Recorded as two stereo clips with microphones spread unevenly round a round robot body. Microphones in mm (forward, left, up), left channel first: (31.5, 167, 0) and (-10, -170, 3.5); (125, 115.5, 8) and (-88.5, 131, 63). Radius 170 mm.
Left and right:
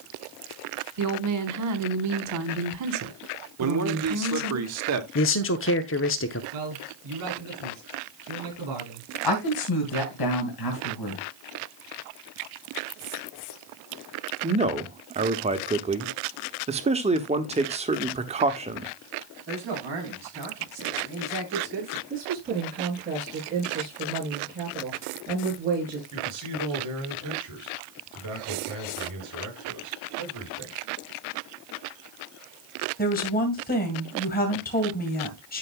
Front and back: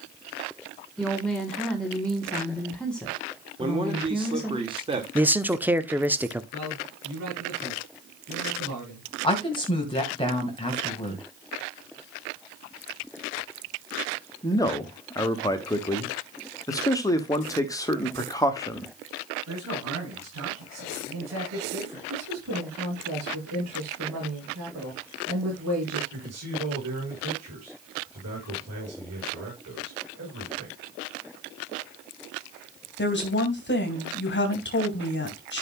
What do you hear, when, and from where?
1.0 s a woman speaking: 75° right, 1.7 m
3.6 s a man speaking: 110° right, 1.4 m
5.2 s a man speaking: 75° left, 0.8 m
6.5 s a man speaking: 130° right, 6.5 m
9.2 s a woman speaking: 60° left, 2.5 m
14.4 s a man speaking: 35° right, 1.1 m
19.5 s a man speaking: 155° right, 7.5 m
22.1 s a woman speaking: 165° right, 7 m
26.1 s a man speaking: 140° right, 6 m
33.0 s a woman speaking: 20° left, 2.5 m